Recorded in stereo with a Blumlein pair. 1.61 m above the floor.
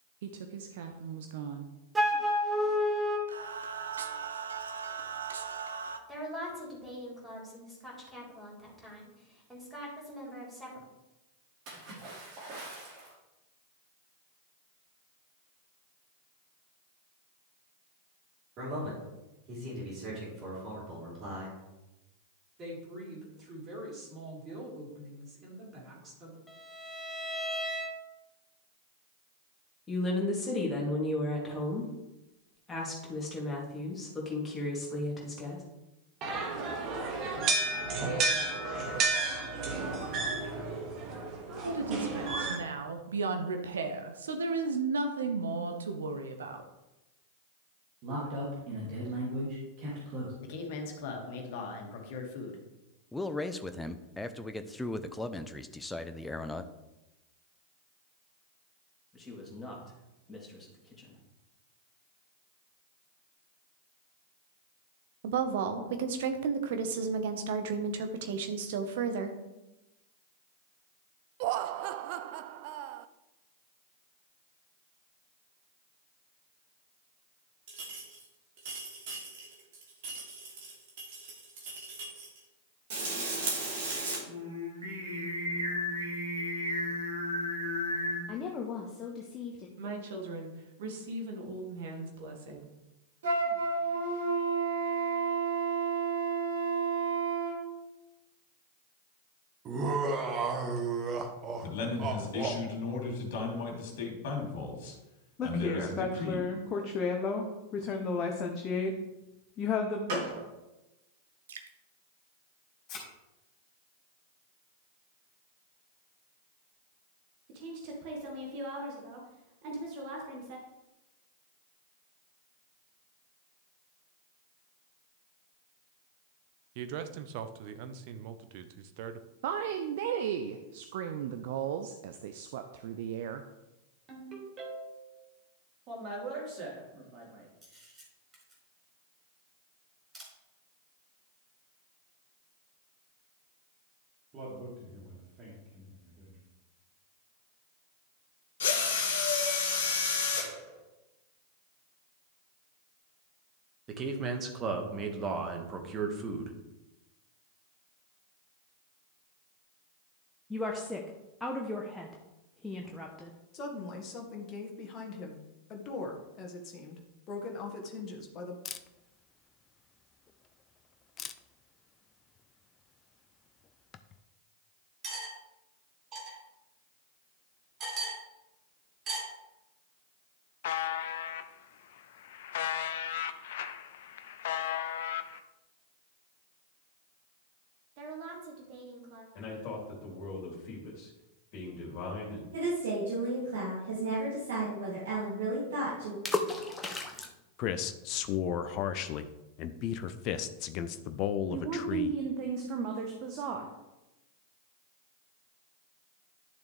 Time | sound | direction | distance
0.2 | a woman speaking | 55° right | 0.9 m
1.9 | a flute | 10° right | 1.8 m
3.3 | singing | 70° right | 0.7 m
6.1 | a woman speaking | 5° right | 4 m
11.7 | a splash | 40° right | 4.5 m
18.6 | a man speaking | 35° right | 4.5 m
22.6 | a woman speaking | 25° right | 4.5 m
26.5 | a violin | 5° left | 1.0 m
29.9 | a woman speaking | 15° left | 3 m
36.2 | a bell | 35° right | 2.0 m
41.6 | a woman speaking | 70° right | 0.9 m
48.0 | a man speaking | 40° right | 2.5 m
50.4 | a man speaking | 50° left | 2 m
53.1 | a man speaking | 5° left | 0.7 m
59.1 | a man speaking | 10° left | 3.5 m
65.2 | a woman speaking | 55° right | 1.2 m
71.4 | laughter | 45° right | 0.6 m
77.7 | a clink | 50° right | 3 m
82.9 | frying | 55° right | 4.5 m
84.3 | singing | 70° right | 4 m
88.3 | a woman speaking | 30° left | 1.2 m
89.8 | a woman speaking | 55° right | 2.5 m
93.2 | a flute | 65° right | 4.5 m
99.7 | laughter | 30° right | 1.4 m
101.6 | a man speaking | 55° left | 2.5 m
105.4 | a woman speaking | 30° left | 1.1 m
110.1 | a gunshot | 50° right | 3 m
111.5 | dripping | 65° right | 1.0 m
112.9 | a thud | 35° left | 4 m
117.5 | a woman speaking | 45° right | 1.9 m
126.8 | a man speaking | 45° right | 0.8 m
129.4 | a woman speaking | 55° right | 0.5 m
134.1 | a ringtone | 25° right | 3 m
135.9 | a man speaking | 35° right | 4 m
137.6 | a camera shutter | 15° right | 4.5 m
144.3 | a man speaking | 30° right | 3.5 m
148.6 | a drill | 60° left | 1.6 m
153.9 | a man speaking | 25° right | 1.7 m
160.5 | a woman speaking | 5° left | 1.1 m
163.5 | a woman speaking | 30° left | 1.9 m
168.7 | a camera shutter | 25° left | 0.6 m
175.0 | cutlery clinking | 30° right | 3 m
180.6 | a buzzer | 55° left | 0.6 m
188.0 | a woman speaking | 45° right | 2.5 m
189.3 | a man speaking | 40° left | 3 m
192.5 | a woman speaking | 60° right | 3 m
196.2 | a splash | 10° left | 1.3 m
197.6 | a man speaking | 40° left | 0.6 m
201.5 | a woman speaking | 40° right | 1.2 m